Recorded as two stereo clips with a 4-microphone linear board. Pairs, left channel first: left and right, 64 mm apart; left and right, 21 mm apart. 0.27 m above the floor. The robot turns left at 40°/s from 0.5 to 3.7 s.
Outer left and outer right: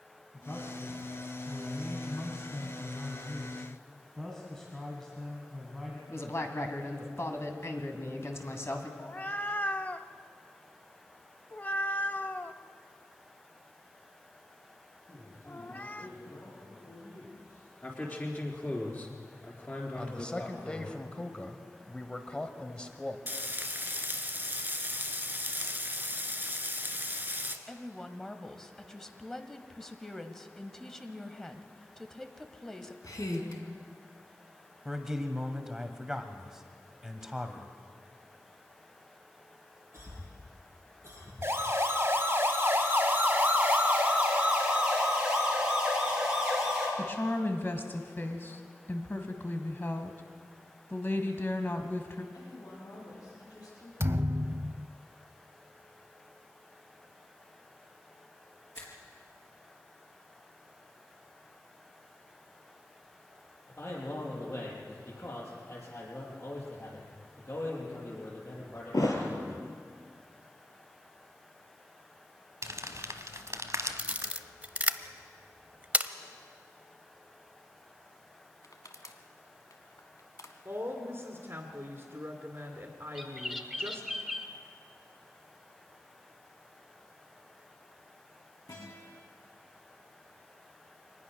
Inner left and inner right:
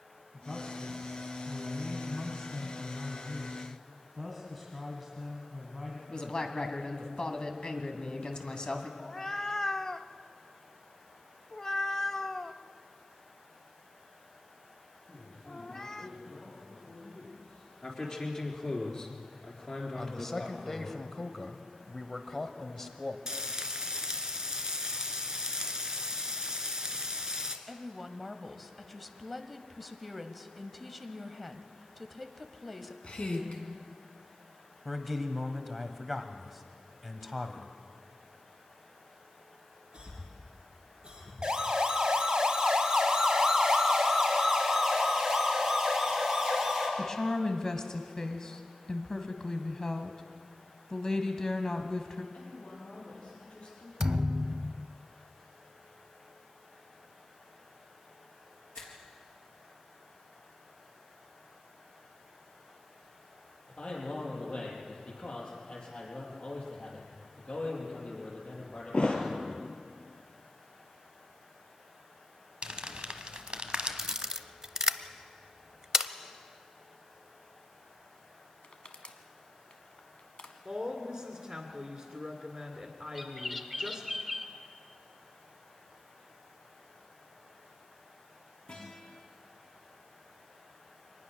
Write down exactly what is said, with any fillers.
Thus describes them when writing. It was a black record, and the thought of it angered me against myself. After changing clothes, I climbed on the, the second platform. Day from Coca, we were caught in a squall. Everyone marvels at your splendid perseverance in teaching your hen to take the place of pig. For a giddy moment, I had forgotten this and tottered. A charm invested face, imperfectly beheld. The lady dare not lift her. I am long on the way, because, as had luck always to have it, the going becoming more the better part of it. Old Missus Temple used to recommend an Ivy League just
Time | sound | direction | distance
0.3 | a man speaking | 135° left | 2.5 m
6.1 | a man speaking | 45° left (ahead or behind) | 2 m
9.0 | a cat meowing | 25° left (ahead or behind) | 0.6 m
15.1 | a man speaking | 85° left | 8.5 m
17.8 | a man speaking | 25° left (ahead or behind) | 4 m
19.9 | a man speaking | 15° left (ahead or behind) | 1.3 m
23.3 | frying | 30° right (ahead or behind) | 1.3 m
27.7 | a woman speaking | 5° left (ahead or behind) | 1.3 m
33.0 | a woman speaking | 65° left (ahead or behind) | 3.5 m
34.9 | a man speaking | 10° right (ahead or behind) | 1.6 m
39.9 | a cough | 40° right (ahead or behind) | 8 m
41.4 | a siren | 40° right (ahead or behind) | 2 m
47.0 | a woman speaking | 35° left (ahead or behind) | 1.3 m
52.3 | a woman speaking | 80° left | 8 m
54.0 | a thud | 45° right (ahead or behind) | 0.5 m
58.8 | a finger snap | 40° left (ahead or behind) | 4 m
63.7 | a man speaking | 50° left (ahead or behind) | 7 m
68.9 | a thud | 65° left (ahead or behind) | 3 m
72.6 | crumpling | 55° right (ahead or behind) | 1.3 m
74.0 | a camera shutter | 25° right (ahead or behind) | 0.6 m
78.6 | crushing | 60° left (ahead or behind) | 1.4 m
80.7 | a woman speaking | 35° right (ahead or behind) | 2.5 m
83.2 | a bird | 5° right (ahead or behind) | 1.1 m
88.7 | a guitar | 65° left (ahead or behind) | 7.5 m